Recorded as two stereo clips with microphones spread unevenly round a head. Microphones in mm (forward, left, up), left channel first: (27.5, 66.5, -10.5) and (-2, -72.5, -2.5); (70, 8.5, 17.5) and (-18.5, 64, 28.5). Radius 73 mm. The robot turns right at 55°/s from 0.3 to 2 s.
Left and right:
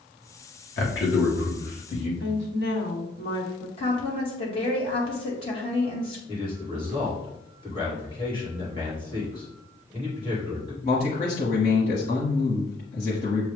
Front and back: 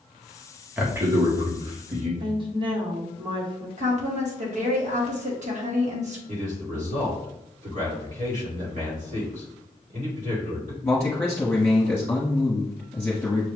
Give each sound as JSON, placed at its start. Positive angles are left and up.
{"t": 0.8, "sound": "a man speaking", "azimuth_deg": 70, "distance_m": 1.4}
{"t": 2.2, "sound": "a woman speaking", "azimuth_deg": 105, "distance_m": 1.3}
{"t": 3.8, "sound": "a woman speaking", "azimuth_deg": 135, "distance_m": 1.4}
{"t": 6.3, "sound": "a man speaking", "azimuth_deg": 140, "distance_m": 2.5}
{"t": 10.8, "sound": "a man speaking", "azimuth_deg": 40, "distance_m": 1.2}